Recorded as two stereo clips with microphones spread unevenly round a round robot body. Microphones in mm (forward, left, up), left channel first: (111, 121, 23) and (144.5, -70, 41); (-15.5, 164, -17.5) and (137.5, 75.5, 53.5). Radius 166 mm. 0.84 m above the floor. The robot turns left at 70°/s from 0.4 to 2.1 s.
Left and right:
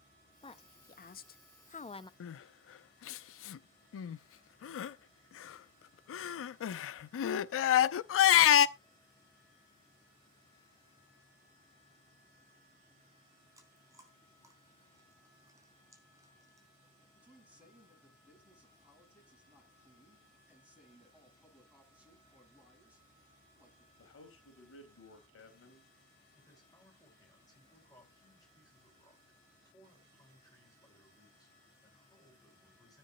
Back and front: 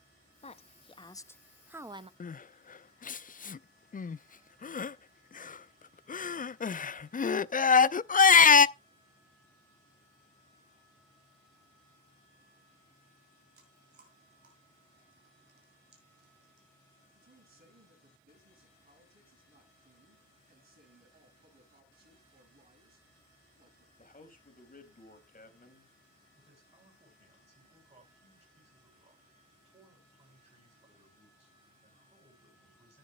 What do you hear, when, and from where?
0.4 s a woman speaking: 160° left, 1.0 m; by 2.1 s 40° left, 1.0 m
2.2 s crying: 100° left, 0.5 m
13.6 s chewing: 5° right, 4.5 m
17.1 s a man speaking: 5° left, 7.5 m
24.0 s a man speaking: 110° left, 4 m
26.4 s a man speaking: 30° left, 6.5 m